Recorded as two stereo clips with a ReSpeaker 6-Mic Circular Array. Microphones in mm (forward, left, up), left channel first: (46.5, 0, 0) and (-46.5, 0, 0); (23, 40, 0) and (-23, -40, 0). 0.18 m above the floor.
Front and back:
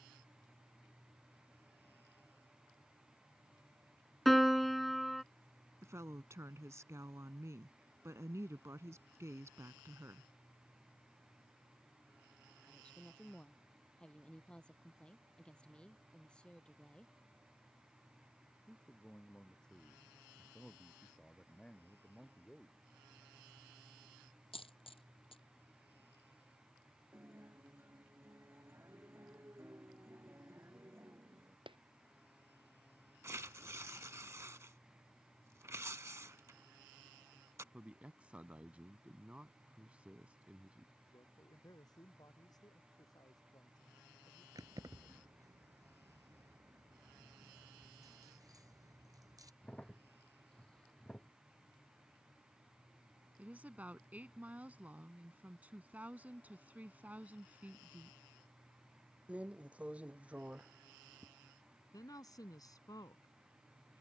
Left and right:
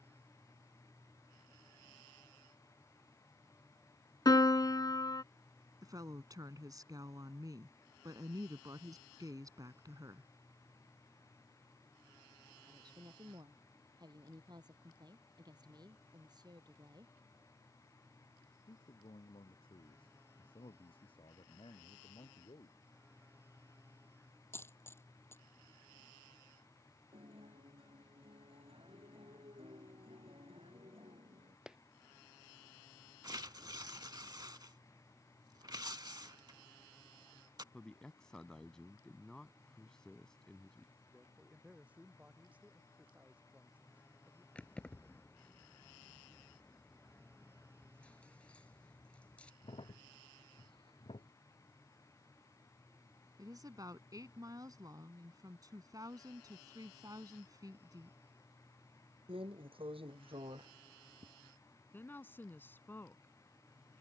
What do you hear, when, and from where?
4.2 s a piano: 85° left
5.8 s a woman speaking: 140° right
12.7 s a woman speaking: 80° right
18.7 s a man speaking: 80° left
24.5 s a dropped coin: 5° right
27.1 s a guitar: 115° right
31.7 s a clap: 155° left
33.2 s tearing paper: 135° right
37.7 s a man speaking: 130° left
41.1 s a man speaking: 45° right
44.5 s keys jangling: 135° left
49.6 s a crack: 80° left
53.4 s a woman speaking: 115° right
59.3 s a drawer: 105° right
61.9 s a woman speaking: straight ahead